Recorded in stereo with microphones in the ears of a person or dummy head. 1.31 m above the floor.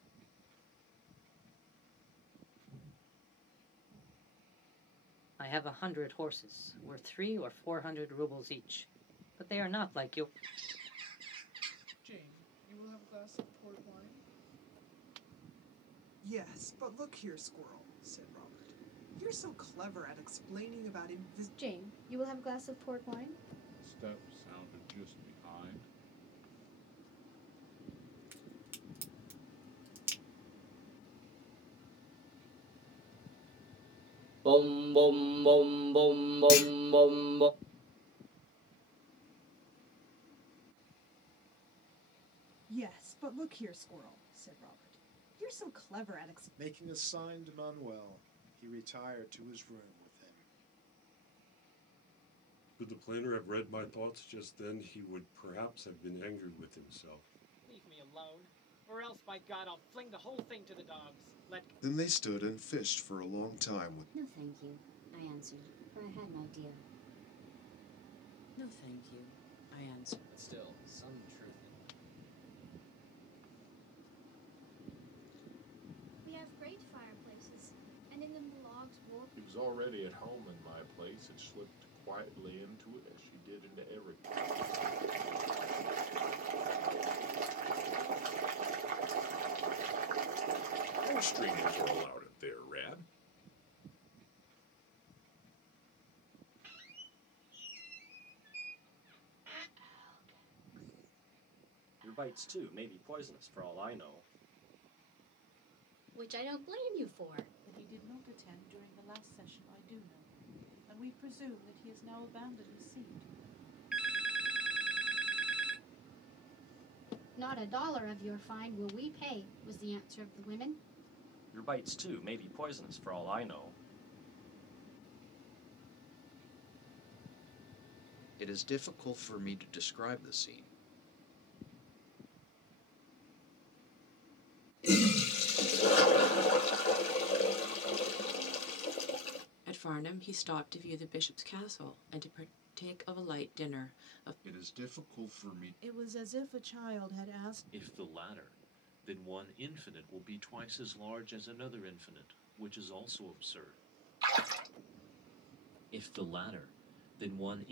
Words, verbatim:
I have a hundred horses, worth three or four hundred rubles each, but they are not like you. Jane, you will have a glass of port wine? Yes, but look here, Squirrel, said Robert. You're so clever at explaining about invis- Jane, you will have a glass of port wine? Step sounded just behind. Boom, boom, boom, boom, boom, boom, boom. Yes, but look here, Squirrel, said Robert. You're so clever at ex- Making a sign to Manuel, he retired to his room with him. Could the planner have read my thoughts just then, he would perhaps have been angry with himself. Leave me alone, or else, by God, I'll fling the whole thing to the dogs. Let... Then they stood and fished for a long time with... No, thank you, I answered, for I had an idea. No, thank you, I answered. But still, some truth in it. We have great fireplaces, and in them the logs warm. She was already at home in my place and slipped quietly into it as she did into everything. No strangers are allowed in there, Rad. Your bites, too, may be poisonous for all I know. Which I don't blame you for. That he did not attend during the last session, I do know. And we presume that he has now abandoned his seat. Not a dollar of your fine will we pay, was the answer of the women. Your bites, too, may be poisonous for all I know. It is difficult for me to describe the scene. At Farnham, he stopped to view the bishop's castle and to partake of a light dinner. Of it is difficult for me. It was as if a child had asked. If the latter, then one infinite will be twice as large as another infinite, which is also absurd. If the latter, then one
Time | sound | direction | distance
2.7 | breathing | 30° right (ahead or behind) | 1.0 m
5.4 | a man speaking | 15° left (ahead or behind) | 0.6 m
10.4 | a bird | 30° right (ahead or behind) | 0.6 m
12.0 | a woman speaking | 70° right (ahead or behind) | 1.2 m
16.2 | a woman speaking | 85° right | 0.8 m
21.6 | a woman speaking | centre (ahead or behind) | 0.6 m
23.8 | a man speaking | 45° right (ahead or behind) | 0.5 m
28.3 | a crack | 15° right (ahead or behind) | 0.7 m
34.5 | singing | 30° right (ahead or behind) | 0.6 m
36.5 | a clunk | 80° left | 0.6 m
42.7 | a woman speaking | 5° left (ahead or behind) | 1.4 m
46.6 | a man speaking | 45° right (ahead or behind) | 0.6 m
52.8 | a man speaking | 45° left (ahead or behind) | 0.7 m
57.7 | a man speaking | 5° left (ahead or behind) | 0.9 m
61.8 | a man speaking | 75° left (ahead or behind) | 0.7 m
64.1 | a woman speaking | 50° right (ahead or behind) | 0.7 m
68.6 | a woman speaking | 50° left (ahead or behind) | 0.7 m
70.3 | a man speaking | 15° right (ahead or behind) | 1.2 m
76.2 | a woman speaking | 60° right (ahead or behind) | 1.3 m
79.4 | a man speaking | 25° right (ahead or behind) | 1.1 m
84.2 | boiling | 40° right (ahead or behind) | 0.7 m
91.0 | a man speaking | 45° left (ahead or behind) | 0.7 m
96.6 | a squeak | 15° right (ahead or behind) | 0.8 m
99.8 | whispering | 35° right (ahead or behind) | 1.0 m
102.0 | a man speaking | 10° right (ahead or behind) | 0.9 m
106.2 | a woman speaking | 50° right (ahead or behind) | 1.2 m
107.7 | a woman speaking | 10° right (ahead or behind) | 0.8 m
113.9 | a phone ringing | 5° right (ahead or behind) | 0.5 m
117.4 | a woman speaking | 10° left (ahead or behind) | 1.2 m
121.5 | a man speaking | 5° right (ahead or behind) | 0.7 m
128.4 | a man speaking | 70° left (ahead or behind) | 0.5 m
134.8 | a toilet flushing | 35° left (ahead or behind) | 0.7 m
139.7 | a woman speaking | 75° left (ahead or behind) | 0.5 m
144.4 | a man speaking | 70° right (ahead or behind) | 1.4 m
145.8 | a woman speaking | 85° right | 0.5 m
147.7 | a man speaking | 10° right (ahead or behind) | 0.8 m
154.2 | a splash | 20° right (ahead or behind) | 1.1 m
155.9 | a man speaking | 30° right (ahead or behind) | 1.2 m